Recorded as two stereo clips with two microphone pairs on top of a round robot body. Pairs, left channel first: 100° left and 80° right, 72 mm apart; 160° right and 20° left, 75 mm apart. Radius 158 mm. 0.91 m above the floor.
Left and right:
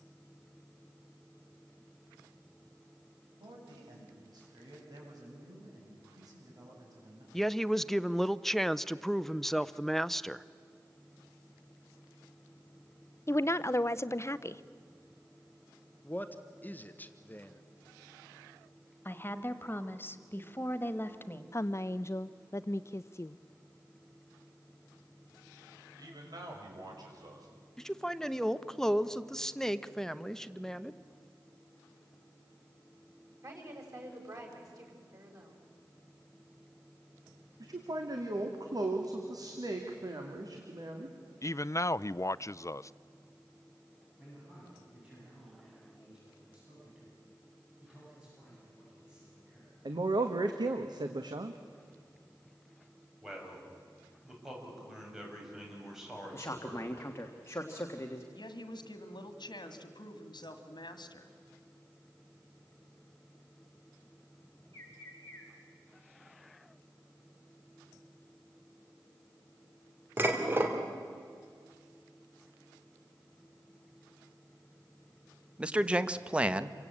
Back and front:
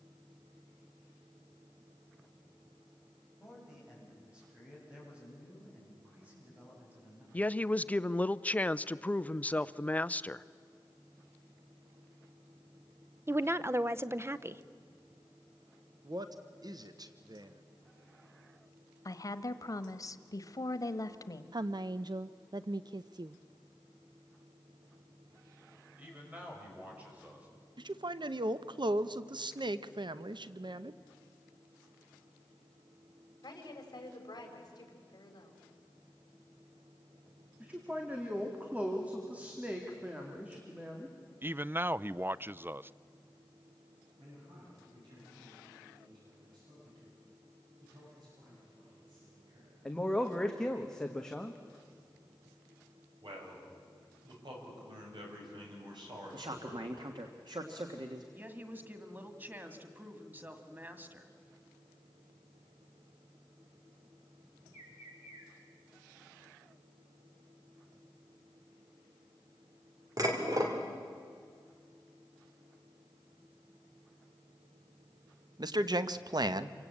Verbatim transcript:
Yet he was given little chance to prove himself the master. He would not otherwise have been happy. What is it, then? I had their promise before they left me. Come, my angel, let me kiss you. Even now he watches us. Did you find any old clothes of the snake family? She demanded. Trying to get a sight of the bride, my student, very low. Did you find any old clothes of the snake family? She demanded. Even now he watches us. And moreover, it kills, said Beauchamp. Well, the public learned everything and were sorry. The shock of my encounter short-circuited it. Yet he was given little chance to prove himself the master. Mister Jenks' plan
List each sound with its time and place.
3.4 s a man speaking: 60° right, 8 m; by 7.2 s 45° right, 9.5 m
7.3 s a woman speaking: 175° right, 0.7 m
13.3 s a woman speaking: 65° left, 0.8 m
16.0 s a man speaking: 35° left, 1.3 m
19.1 s a woman speaking: 160° left, 1.2 m
21.5 s a woman speaking: 45° left, 0.5 m
26.0 s a man speaking: 50° right, 6 m
27.8 s a man speaking: 15° left, 0.9 m
33.4 s a woman speaking: 125° right, 5 m
37.6 s a man speaking: 50° right, 2.5 m
41.4 s a man speaking: 75° left, 0.6 m
44.2 s a man speaking: 5° right, 10 m
49.9 s a man speaking: 80° right, 1.4 m
53.2 s a man speaking: 5° left, 7 m
56.3 s a man speaking: 45° left, 1.5 m
58.3 s a woman speaking: 85° left, 2 m
64.7 s a bird: 40° left, 5 m
70.2 s dishes clattering: 20° right, 3 m
75.6 s a man speaking: 5° right, 1.0 m